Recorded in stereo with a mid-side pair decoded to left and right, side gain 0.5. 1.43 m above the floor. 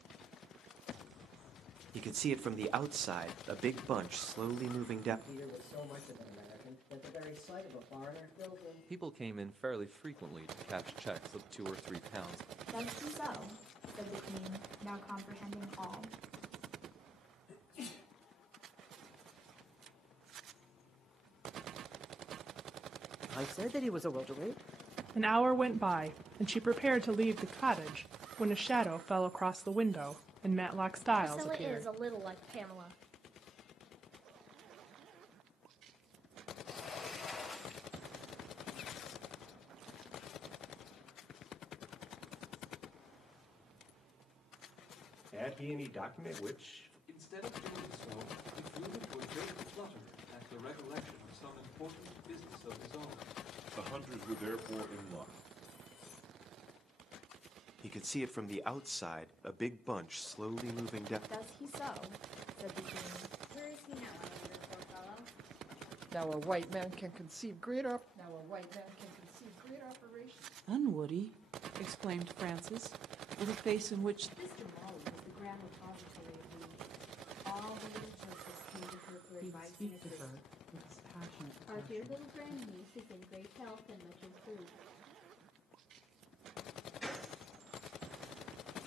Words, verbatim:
You could see it from the outside, a big bunch slowly moving down. Peter was so much of an American that the very sight of a foreigner filled him. People came in fairly frequently to cash checks of two or three pounds. That's so, said the Queen, now comprehending all. I said that he was a welterweight. An hour went by, and she prepared to leave the cottage when a shadow fell across the window, and Matlock Styles Priscilla appeared. Is a little like Pamela. Had he any document which... Instead of doing so, he flew into a great flutter at the recollection of some important business of his own. The hunters were therefore in luck. He could see it from the outside, a big bunch slowly moving down. Does he so? Said the King. Where is he now, I wonder, poor fellow? Now a white man can conceive great op- Now a white man can conceive great operations. Unwoody, exclaimed Francis, with a face in which... Mister Molly was the grand repository of news. All the little Josephs came to her for advice and assistance. Our dear little grandniece is in great health and much improved.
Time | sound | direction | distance
1.9 | a man speaking | 55° right | 0.9 m
5.3 | a man speaking | 65° left | 3 m
8.9 | a man speaking | 20° right | 0.7 m
12.7 | a woman speaking | 5° left | 3.5 m
17.5 | a sneeze | 60° left | 4 m
23.3 | a man speaking | straight ahead | 0.6 m
25.1 | a woman speaking | 20° right | 0.5 m
31.2 | a woman speaking | 35° right | 1.0 m
36.7 | a sliding door | 40° left | 0.7 m
45.3 | a man speaking | 15° left | 2 m
47.1 | a man speaking | 55° left | 5 m
53.8 | a man speaking | 15° right | 2.5 m
57.8 | a man speaking | 5° left | 0.7 m
61.3 | a woman speaking | 30° left | 1.2 m
63.5 | a woman speaking | 50° left | 3.5 m
66.1 | a woman speaking | 15° right | 0.7 m
68.2 | a woman speaking | 60° right | 1.6 m
70.7 | a woman speaking | 50° right | 0.7 m
74.4 | a woman speaking | 50° left | 4 m
79.4 | a woman speaking | 10° left | 1.4 m
81.7 | a woman speaking | 30° left | 3 m
87.0 | a gunshot | 5° right | 1.7 m